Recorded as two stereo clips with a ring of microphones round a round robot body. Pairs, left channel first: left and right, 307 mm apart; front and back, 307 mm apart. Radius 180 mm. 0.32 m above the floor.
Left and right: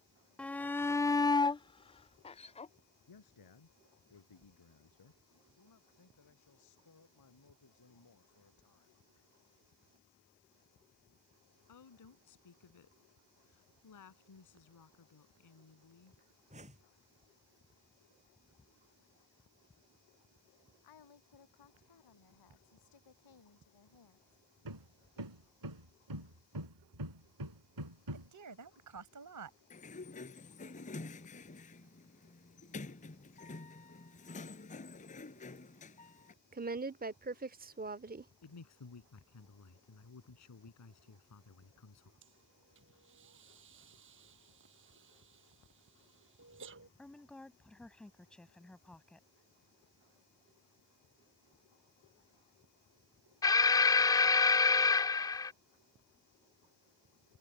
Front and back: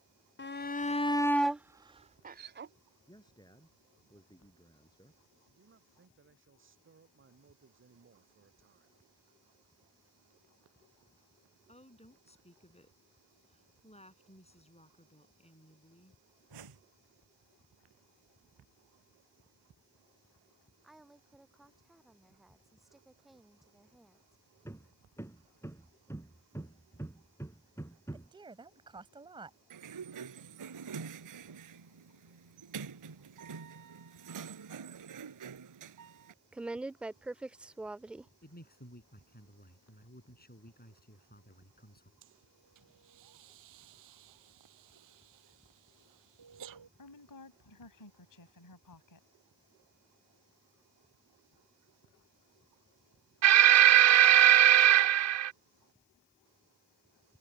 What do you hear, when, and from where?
0.4 s a shout: 5° left; by 2.7 s 150° left
3.1 s a man speaking: 75° left
5.5 s a man speaking: 130° left
11.7 s a woman speaking: 70° left
16.5 s a whoosh: 160° right
20.8 s a woman speaking: 90° left
24.6 s hammering: 85° right
28.1 s a woman speaking: 105° right
29.7 s a sliding door: 160° left
36.5 s a woman speaking: 95° right
38.4 s a man speaking: 60° left
42.2 s breathing: 145° right
47.0 s a woman speaking: 5° left
53.4 s an alarm: 165° left